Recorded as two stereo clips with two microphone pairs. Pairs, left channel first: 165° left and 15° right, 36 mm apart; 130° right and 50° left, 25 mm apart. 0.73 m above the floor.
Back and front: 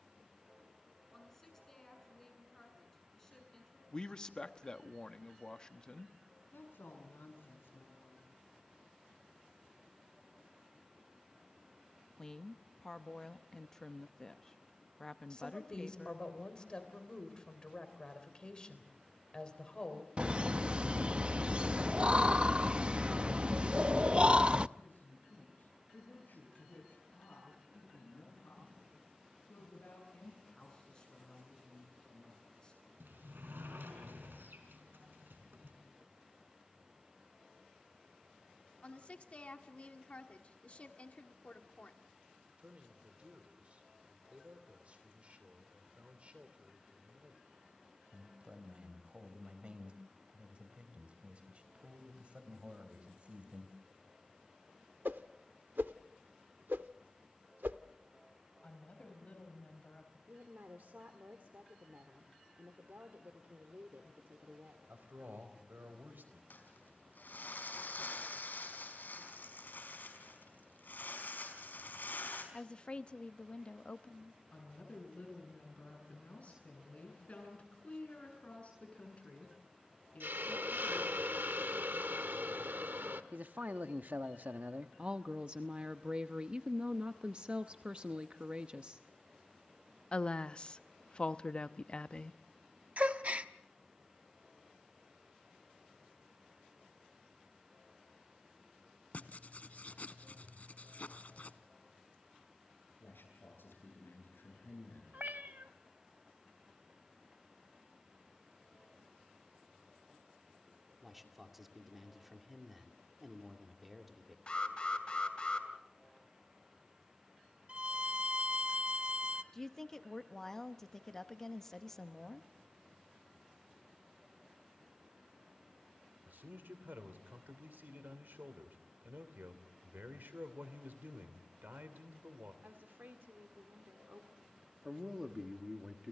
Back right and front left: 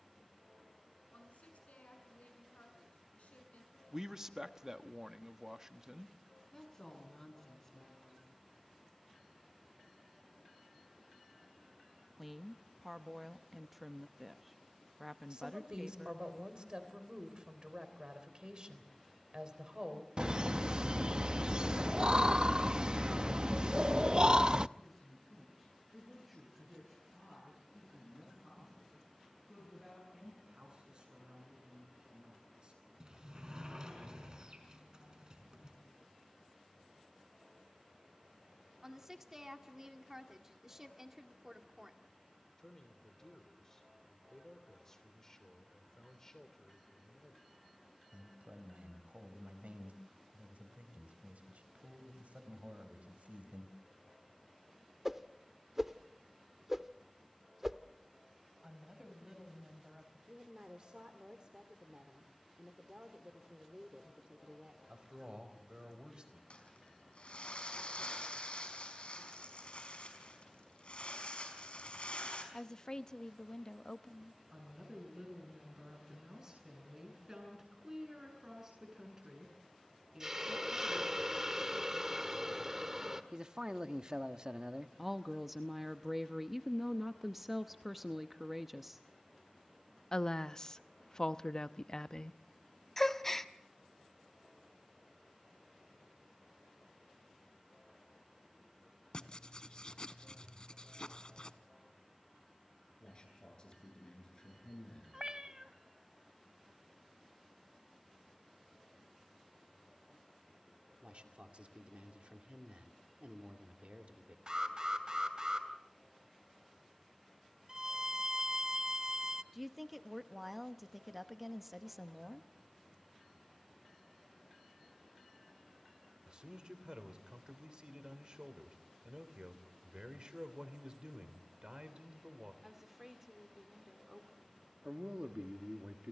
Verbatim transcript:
We respect that warning of Washington. That's all nonsense, Mary. Clean, parboil, and trim the fish. Wrap in Some buttered of these paper. are but one step removed from direct gratification, as the whole. On the sixth day after leaving Carthage, the ship entered the port of Corinth. Turning the deers, we pulled our boats from the shore and found shelter in the river. I'm frightened and cold in my veins. There was a difference. There was just cold and sudden horror which had seized him. Another little member of the... We had neither sought nor expected the medal, and if the delegate would have been eluded, he could take it away. After all, there are worse things. I was afraid to leave the window open. Another little member of the mouse family found clear across the country. He's a fine-looking fellow, said another. All girls admire bravery, even though not themselves personally courageous. Alas, faltered out the abbé. Why should foxes be demanded from him then, any more than a bear to be bitten? Do you think it worthwhile to pick it up again and study some more? As soon as Geppetto was comfortably seated on his shoulders, Pinocchio, very sure of what he was doing, dived into the water. I was afraid to leave the window open. A lullaby we went to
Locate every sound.
1.1 s a woman speaking: 115° right, 7.5 m
3.9 s a man speaking: 110° left, 1.2 m
6.5 s a woman speaking: 160° left, 6 m
12.2 s a woman speaking: 135° left, 0.5 m
15.3 s a woman speaking: 100° left, 3.5 m
20.2 s laughter: 25° left, 0.5 m
24.8 s a woman speaking: 140° left, 9.5 m
30.4 s a man speaking: 100° left, 9 m
33.0 s a sliding door: 5° right, 5 m
38.8 s a woman speaking: 120° left, 2 m
42.6 s a man speaking: 60° right, 3 m
48.1 s a man speaking: 40° left, 3 m
55.0 s a whoosh: 25° right, 0.8 m
58.6 s a woman speaking: 115° left, 4.5 m
60.3 s a woman speaking: 5° left, 1.7 m
64.9 s a man speaking: straight ahead, 4.5 m
66.5 s crumpling: 165° right, 5 m
72.5 s a woman speaking: 160° right, 0.7 m
74.5 s a woman speaking: 115° left, 8 m
80.2 s a hiss: 20° right, 1.3 m
83.3 s a man speaking: straight ahead, 1.1 m
85.0 s a woman speaking: 25° right, 0.8 m
90.1 s a woman speaking: 160° right, 0.7 m
93.0 s a gasp: 60° right, 0.8 m
99.1 s writing: 170° right, 0.9 m
103.0 s a man speaking: 175° left, 9.5 m
105.1 s a cat meowing: straight ahead, 1.1 m
111.0 s a man speaking: 70° left, 2.5 m
114.5 s an alarm: 105° left, 2.5 m
117.7 s a violin: 5° left, 0.6 m
119.5 s a woman speaking: 125° left, 1.0 m
126.3 s a man speaking: straight ahead, 2.5 m
132.6 s a woman speaking: 25° right, 1.6 m
134.8 s a man speaking: 60° left, 1.4 m